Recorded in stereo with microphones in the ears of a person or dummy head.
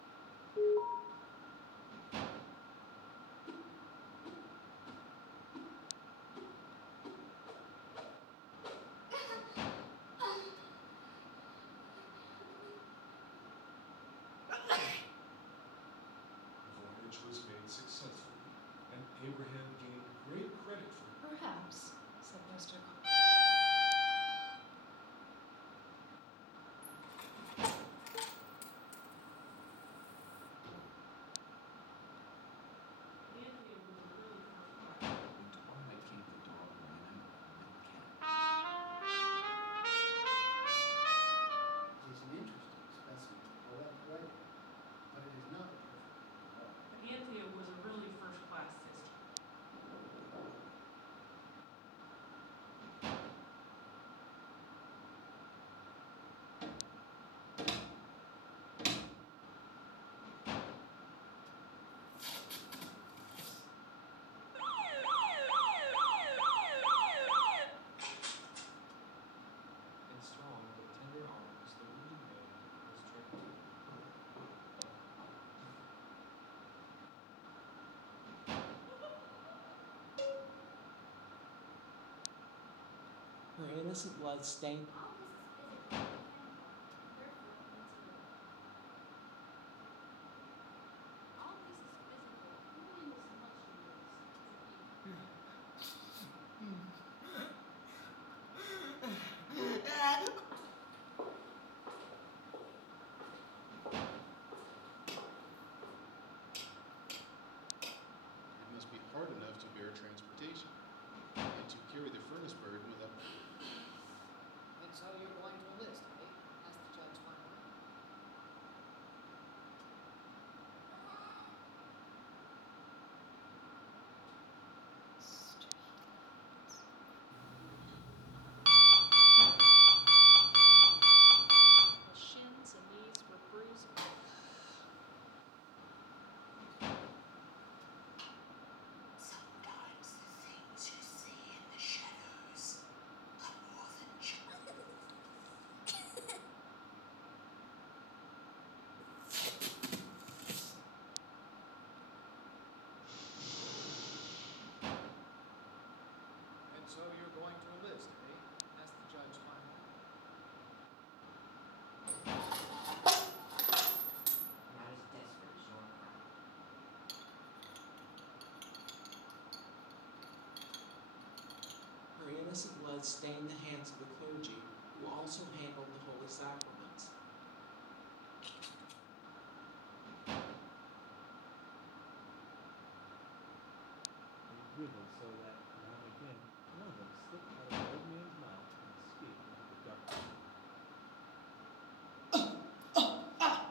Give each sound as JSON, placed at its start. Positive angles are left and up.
{"t": 0.6, "sound": "an alarm", "side_deg": -10, "distance_m": 1.7}
{"t": 3.5, "sound": "a whoosh", "side_deg": 5, "distance_m": 0.8}
{"t": 9.1, "sound": "a gasp", "side_deg": -60, "distance_m": 2.0}
{"t": 14.5, "sound": "a sneeze", "side_deg": -70, "distance_m": 0.7}
{"t": 16.7, "sound": "a man speaking", "side_deg": -35, "distance_m": 3.5}
{"t": 21.2, "sound": "a woman speaking", "side_deg": -20, "distance_m": 1.8}
{"t": 23.0, "sound": "a violin", "side_deg": 5, "distance_m": 0.8}
{"t": 26.8, "sound": "a dropped coin", "side_deg": 40, "distance_m": 0.9}
{"t": 30.6, "sound": "a thud", "side_deg": -45, "distance_m": 4.0}
{"t": 33.2, "sound": "a woman speaking", "side_deg": -45, "distance_m": 1.7}
{"t": 35.4, "sound": "a man speaking", "side_deg": 55, "distance_m": 1.0}
{"t": 38.2, "sound": "a trumpet", "side_deg": -80, "distance_m": 1.0}
{"t": 42.0, "sound": "a man speaking", "side_deg": -75, "distance_m": 3.0}
{"t": 46.9, "sound": "a woman speaking", "side_deg": -85, "distance_m": 2.0}
{"t": 49.7, "sound": "knocking", "side_deg": -35, "distance_m": 1.8}
{"t": 56.6, "sound": "a cupboard door", "side_deg": -40, "distance_m": 1.6}
{"t": 61.9, "sound": "tape being pulled", "side_deg": 0, "distance_m": 1.7}
{"t": 64.5, "sound": "an alarm", "side_deg": -65, "distance_m": 0.5}
{"t": 67.8, "sound": "tearing paper", "side_deg": -55, "distance_m": 1.7}
{"t": 70.1, "sound": "a man speaking", "side_deg": -35, "distance_m": 1.3}
{"t": 73.3, "sound": "footsteps", "side_deg": -45, "distance_m": 1.8}
{"t": 78.9, "sound": "laughter", "side_deg": -55, "distance_m": 2.0}
{"t": 80.2, "sound": "a cowbell", "side_deg": -60, "distance_m": 2.0}
{"t": 83.6, "sound": "a woman speaking", "side_deg": -30, "distance_m": 0.6}
{"t": 84.9, "sound": "a woman speaking", "side_deg": -75, "distance_m": 4.0}
{"t": 91.4, "sound": "a woman speaking", "side_deg": 60, "distance_m": 0.9}
{"t": 92.7, "sound": "a woman speaking", "side_deg": -45, "distance_m": 3.5}
{"t": 95.0, "sound": "crying", "side_deg": 15, "distance_m": 0.8}
{"t": 100.5, "sound": "footsteps", "side_deg": -45, "distance_m": 3.0}
{"t": 105.1, "sound": "chopping", "side_deg": -55, "distance_m": 2.0}
{"t": 108.6, "sound": "a man speaking", "side_deg": -50, "distance_m": 1.2}
{"t": 113.2, "sound": "throat clearing", "side_deg": -60, "distance_m": 2.0}
{"t": 114.8, "sound": "a man speaking", "side_deg": -20, "distance_m": 1.2}
{"t": 120.9, "sound": "a cat meowing", "side_deg": -45, "distance_m": 0.8}
{"t": 125.2, "sound": "whispering", "side_deg": 0, "distance_m": 1.4}
{"t": 127.3, "sound": "an alarm clock", "side_deg": -65, "distance_m": 1.9}
{"t": 132.0, "sound": "a woman speaking", "side_deg": -65, "distance_m": 0.7}
{"t": 134.0, "sound": "a crack", "side_deg": -75, "distance_m": 4.5}
{"t": 139.2, "sound": "whispering", "side_deg": 65, "distance_m": 1.0}
{"t": 144.5, "sound": "a cough", "side_deg": 15, "distance_m": 0.6}
{"t": 149.0, "sound": "tape being pulled", "side_deg": -40, "distance_m": 0.6}
{"t": 153.0, "sound": "an explosion", "side_deg": -30, "distance_m": 4.5}
{"t": 156.7, "sound": "a man speaking", "side_deg": -60, "distance_m": 0.8}
{"t": 162.1, "sound": "a dropped coin", "side_deg": -25, "distance_m": 0.9}
{"t": 164.7, "sound": "a man speaking", "side_deg": -15, "distance_m": 1.9}
{"t": 167.1, "sound": "a clink", "side_deg": -60, "distance_m": 0.6}
{"t": 172.2, "sound": "a woman speaking", "side_deg": -70, "distance_m": 1.5}
{"t": 178.2, "sound": "tearing paper", "side_deg": 35, "distance_m": 0.9}
{"t": 184.5, "sound": "a man speaking", "side_deg": -20, "distance_m": 0.5}
{"t": 190.1, "sound": "a gunshot", "side_deg": -55, "distance_m": 1.3}
{"t": 192.3, "sound": "a shout", "side_deg": -35, "distance_m": 1.7}